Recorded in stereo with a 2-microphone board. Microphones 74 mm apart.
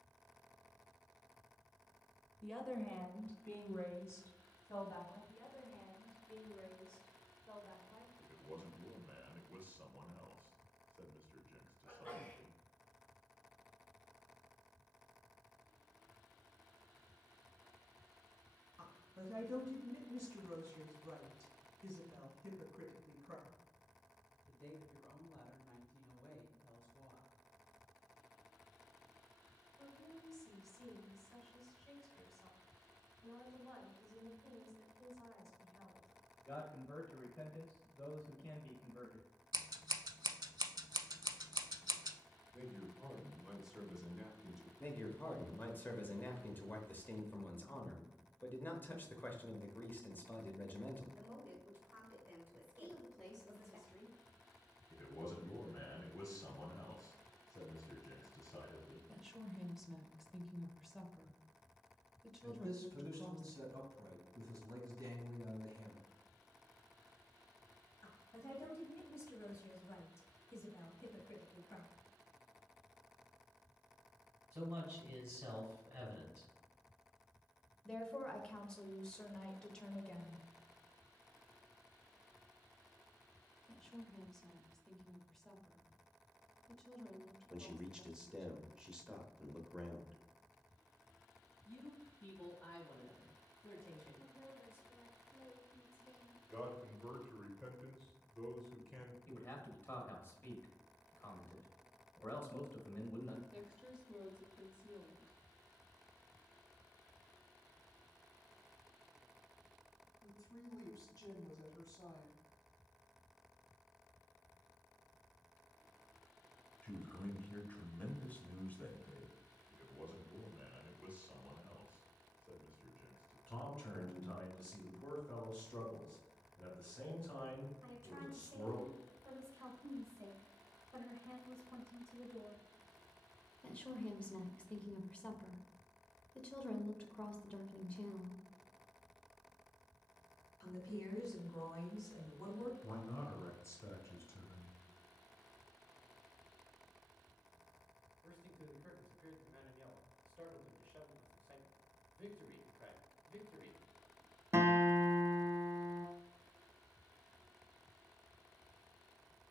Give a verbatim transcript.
The other hand, being raised, fell back. The other hand, being raised, fell back. It wasn't your man, it was someone else, said Mister Jenks decidedly. But I don't admit Mister Rocher's right, Isabel hypocritically cried. The date of your own letter, nineteen oh eight, tells why. What can we see scenes such as Shakespeare saw? Nor delight is in the things that his eyes beheld. God convert to repentance those who can be converted. Beg your pardon, might serve as a napkin to... Beg your pardon, might serve as a napkin to wipe the stain from one's honor, but did not touch the question of the greased and spotted regimental. The motive which prompted them to escape the place of the history. If it wasn't your man, it was someone else, said Mister Jenks decidedly. That Shore Highness man was thinking of her supper. The children... This Peniston sat upright, with his legs dangling out of the hammock. Ah, but I don't admit Mister Rozier is right, Isabel hypocritically cried. So much is self-evident. Therefore I counsel you, Sir Knight, to turn again. That Shore Highness man was thinking of her supper. The children... When she reached its stem, she stopped and looked round. You people, I will know. Flirtation. God convert to repentance those who can... He would have to be taught how to speak, commented, or else most of the men would not... Dexterous modes of concealment. In three leaps, Jim was at her side. She was going to hear tremendous news that day. It wasn't your man, it was someone else, said Mister Jenks. Tom turned in time to see the poor fellow's struggles, and at the same time, I had tried to save her for Miss Calhoun's sake, but her hand was pointing to the door. That Shore Highness man was thinking of her supper. The children looked across the darkening channel. On the piers and groins and woodwork? Why not erect statues to them? Bursting through the curtains appeared the man in yellow, startled and disheveled with excitement. Victory, he cried. Victory!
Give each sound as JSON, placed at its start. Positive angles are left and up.
{"t": 2.4, "sound": "a woman speaking", "side_deg": 0, "distance_m": 1.0}
{"t": 5.3, "sound": "a woman speaking", "side_deg": 15, "distance_m": 1.1}
{"t": 8.2, "sound": "a man speaking", "side_deg": -25, "distance_m": 0.9}
{"t": 11.8, "sound": "a sneeze", "side_deg": 15, "distance_m": 1.3}
{"t": 18.8, "sound": "a woman speaking", "side_deg": -45, "distance_m": 2.5}
{"t": 24.5, "sound": "a woman speaking", "side_deg": 20, "distance_m": 1.5}
{"t": 29.8, "sound": "a woman speaking", "side_deg": 0, "distance_m": 1.6}
{"t": 36.5, "sound": "a man speaking", "side_deg": 20, "distance_m": 1.2}
{"t": 39.5, "sound": "scissors", "side_deg": -80, "distance_m": 0.6}
{"t": 42.5, "sound": "a man speaking", "side_deg": -5, "distance_m": 1.0}
{"t": 44.8, "sound": "a man speaking", "side_deg": 25, "distance_m": 0.9}
{"t": 51.1, "sound": "a woman speaking", "side_deg": -25, "distance_m": 1.7}
{"t": 52.8, "sound": "a woman speaking", "side_deg": 15, "distance_m": 1.9}
{"t": 54.9, "sound": "a man speaking", "side_deg": 45, "distance_m": 2.0}
{"t": 59.1, "sound": "a woman speaking", "side_deg": -5, "distance_m": 0.9}
{"t": 62.4, "sound": "a man speaking", "side_deg": -55, "distance_m": 2.5}
{"t": 68.0, "sound": "a woman speaking", "side_deg": 40, "distance_m": 1.9}
{"t": 74.5, "sound": "a man speaking", "side_deg": -35, "distance_m": 2.0}
{"t": 77.8, "sound": "a woman speaking", "side_deg": 10, "distance_m": 1.0}
{"t": 83.7, "sound": "a woman speaking", "side_deg": 5, "distance_m": 0.9}
{"t": 87.5, "sound": "a man speaking", "side_deg": -10, "distance_m": 0.9}
{"t": 91.7, "sound": "a man speaking", "side_deg": 30, "distance_m": 2.0}
{"t": 94.2, "sound": "a woman speaking", "side_deg": 35, "distance_m": 1.2}
{"t": 96.5, "sound": "a man speaking", "side_deg": -5, "distance_m": 1.5}
{"t": 99.3, "sound": "a man speaking", "side_deg": 30, "distance_m": 1.4}
{"t": 103.5, "sound": "a woman speaking", "side_deg": -10, "distance_m": 0.9}
{"t": 110.2, "sound": "a woman speaking", "side_deg": 55, "distance_m": 1.9}
{"t": 116.8, "sound": "a man speaking", "side_deg": 20, "distance_m": 1.2}
{"t": 119.7, "sound": "a man speaking", "side_deg": -20, "distance_m": 1.7}
{"t": 123.5, "sound": "a man speaking", "side_deg": 20, "distance_m": 2.5}
{"t": 127.8, "sound": "a woman speaking", "side_deg": -40, "distance_m": 1.5}
{"t": 133.6, "sound": "a woman speaking", "side_deg": 15, "distance_m": 0.8}
{"t": 140.6, "sound": "a woman speaking", "side_deg": 40, "distance_m": 2.5}
{"t": 142.8, "sound": "a man speaking", "side_deg": 40, "distance_m": 1.8}
{"t": 148.2, "sound": "a man speaking", "side_deg": -25, "distance_m": 1.3}
{"t": 154.5, "sound": "a guitar", "side_deg": -40, "distance_m": 0.7}